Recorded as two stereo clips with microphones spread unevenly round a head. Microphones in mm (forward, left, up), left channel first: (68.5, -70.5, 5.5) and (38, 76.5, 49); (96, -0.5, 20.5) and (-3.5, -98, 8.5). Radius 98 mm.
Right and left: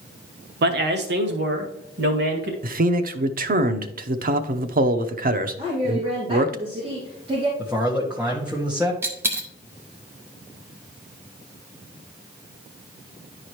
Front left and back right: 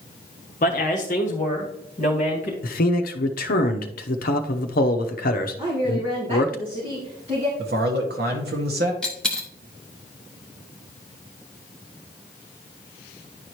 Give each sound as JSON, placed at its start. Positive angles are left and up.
{"t": 0.6, "sound": "a man speaking", "azimuth_deg": 85, "distance_m": 0.9}
{"t": 2.6, "sound": "a man speaking", "azimuth_deg": 70, "distance_m": 0.7}
{"t": 5.6, "sound": "a woman speaking", "azimuth_deg": 165, "distance_m": 2.5}
{"t": 7.6, "sound": "a man speaking", "azimuth_deg": -175, "distance_m": 1.5}
{"t": 9.0, "sound": "a dropped coin", "azimuth_deg": 120, "distance_m": 0.7}